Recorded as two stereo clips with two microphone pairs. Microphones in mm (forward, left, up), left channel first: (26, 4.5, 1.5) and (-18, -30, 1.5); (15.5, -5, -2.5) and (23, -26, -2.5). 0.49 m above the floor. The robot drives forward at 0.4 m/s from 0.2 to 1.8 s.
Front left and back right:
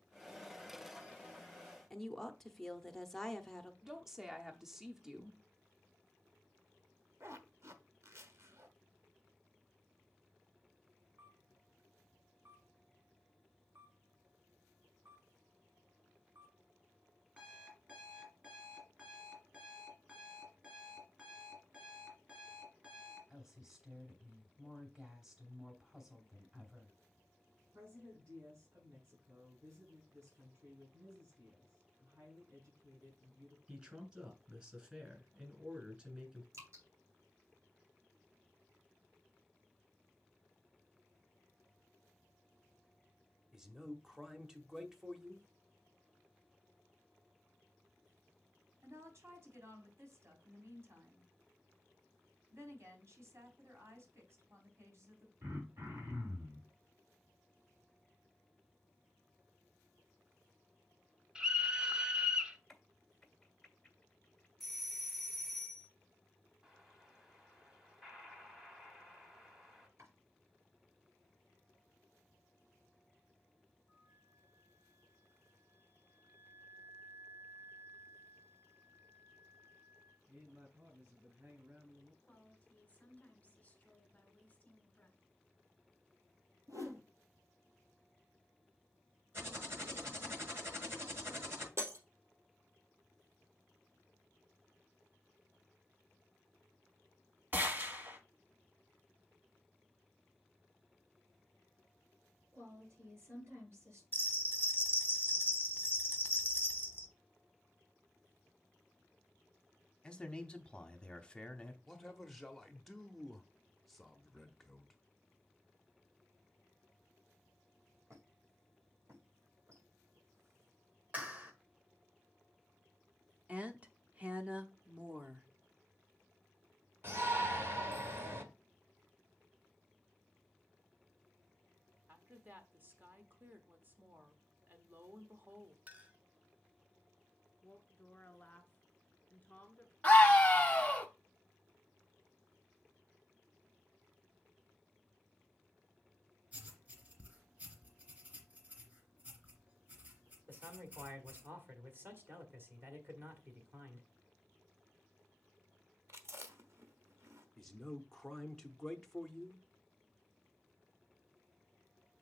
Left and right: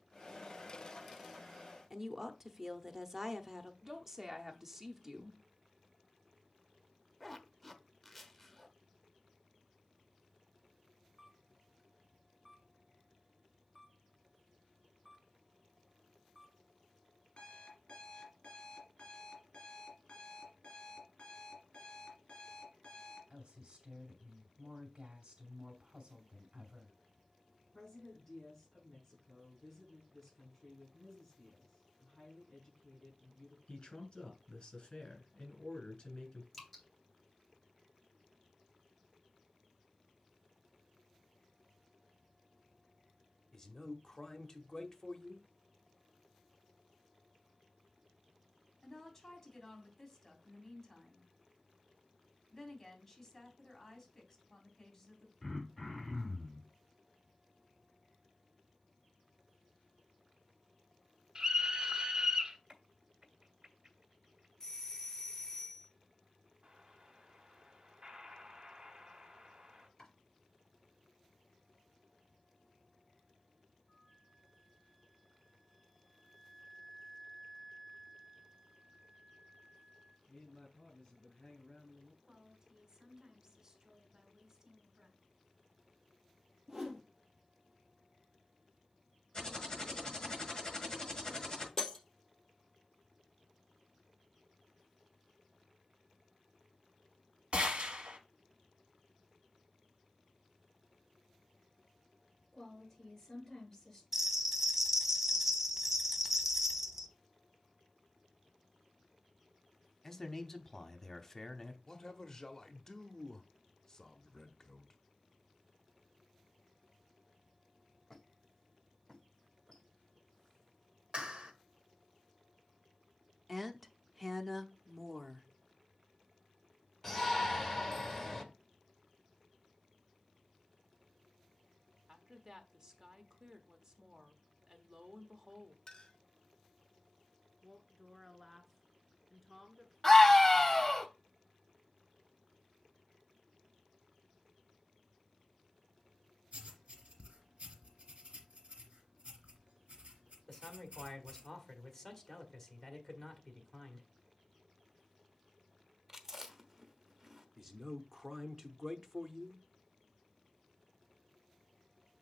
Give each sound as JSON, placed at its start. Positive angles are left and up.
{"t": 1.9, "sound": "a woman speaking", "azimuth_deg": -35, "distance_m": 0.8}
{"t": 3.8, "sound": "a woman speaking", "azimuth_deg": -80, "distance_m": 0.8}
{"t": 7.2, "sound": "a zipper", "azimuth_deg": -160, "distance_m": 0.8}
{"t": 11.2, "sound": "a camera shutter", "azimuth_deg": -155, "distance_m": 2.5}
{"t": 17.4, "sound": "an alarm clock", "azimuth_deg": 150, "distance_m": 2.5}
{"t": 23.3, "sound": "a woman speaking", "azimuth_deg": -65, "distance_m": 2.0}
{"t": 27.7, "sound": "a woman speaking", "azimuth_deg": 175, "distance_m": 4.0}
{"t": 33.7, "sound": "a man speaking", "azimuth_deg": 150, "distance_m": 3.0}
{"t": 36.5, "sound": "dripping", "azimuth_deg": -160, "distance_m": 3.0}
{"t": 43.5, "sound": "a man speaking", "azimuth_deg": 150, "distance_m": 1.1}
{"t": 48.8, "sound": "a woman speaking", "azimuth_deg": -170, "distance_m": 3.0}
{"t": 55.4, "sound": "throat clearing", "azimuth_deg": -175, "distance_m": 5.0}
{"t": 61.4, "sound": "a scream", "azimuth_deg": -75, "distance_m": 1.1}
{"t": 62.7, "sound": "a crack", "azimuth_deg": -45, "distance_m": 1.7}
{"t": 64.6, "sound": "a doorbell", "azimuth_deg": 125, "distance_m": 1.3}
{"t": 66.6, "sound": "an explosion", "azimuth_deg": -60, "distance_m": 2.0}
{"t": 70.0, "sound": "chopping", "azimuth_deg": -175, "distance_m": 5.5}
{"t": 73.9, "sound": "a flute", "azimuth_deg": 180, "distance_m": 3.5}
{"t": 80.3, "sound": "a man speaking", "azimuth_deg": 165, "distance_m": 5.0}
{"t": 82.2, "sound": "a woman speaking", "azimuth_deg": -20, "distance_m": 1.9}
{"t": 86.7, "sound": "a whoosh", "azimuth_deg": -140, "distance_m": 2.0}
{"t": 89.3, "sound": "typing on a keyboard", "azimuth_deg": 170, "distance_m": 6.0}
{"t": 91.8, "sound": "breaking glass", "azimuth_deg": -175, "distance_m": 3.0}
{"t": 97.5, "sound": "a gunshot", "azimuth_deg": -85, "distance_m": 1.6}
{"t": 102.5, "sound": "a woman speaking", "azimuth_deg": 175, "distance_m": 5.5}
{"t": 104.1, "sound": "a bell", "azimuth_deg": -5, "distance_m": 1.0}
{"t": 110.0, "sound": "a man speaking", "azimuth_deg": 80, "distance_m": 0.9}
{"t": 111.9, "sound": "a man speaking", "azimuth_deg": 125, "distance_m": 0.7}
{"t": 118.1, "sound": "a squeak", "azimuth_deg": -175, "distance_m": 5.0}
{"t": 121.1, "sound": "a clap", "azimuth_deg": -85, "distance_m": 1.3}
{"t": 123.5, "sound": "a woman speaking", "azimuth_deg": -135, "distance_m": 0.9}
{"t": 127.0, "sound": "a shout", "azimuth_deg": -170, "distance_m": 1.8}
{"t": 132.1, "sound": "a woman speaking", "azimuth_deg": -105, "distance_m": 1.2}
{"t": 135.9, "sound": "a clink", "azimuth_deg": 160, "distance_m": 1.1}
{"t": 137.6, "sound": "a woman speaking", "azimuth_deg": 10, "distance_m": 1.4}
{"t": 140.0, "sound": "a scream", "azimuth_deg": 50, "distance_m": 0.9}
{"t": 146.5, "sound": "writing", "azimuth_deg": -80, "distance_m": 2.5}
{"t": 150.5, "sound": "a man speaking", "azimuth_deg": -170, "distance_m": 1.8}
{"t": 156.1, "sound": "chewing", "azimuth_deg": -130, "distance_m": 1.0}
{"t": 157.6, "sound": "a man speaking", "azimuth_deg": -40, "distance_m": 0.7}